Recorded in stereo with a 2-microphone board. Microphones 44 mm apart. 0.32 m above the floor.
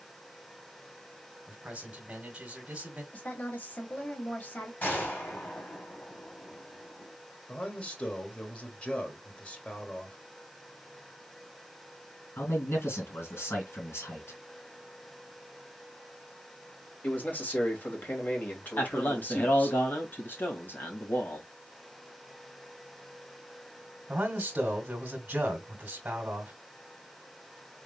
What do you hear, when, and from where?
1.5 s a man speaking: 30° right (ahead or behind), 1.8 m
3.1 s a woman speaking: 45° left (ahead or behind), 1.6 m
4.8 s a gunshot: 45° left (ahead or behind), 1.9 m
7.5 s a man speaking: 30° left (ahead or behind), 1.4 m
12.4 s a man speaking: 65° left (ahead or behind), 3.5 m
17.0 s a man speaking: 45° left (ahead or behind), 1.9 m
18.8 s a man speaking: 55° left (ahead or behind), 1.8 m
24.1 s a man speaking: 35° right (ahead or behind), 1.7 m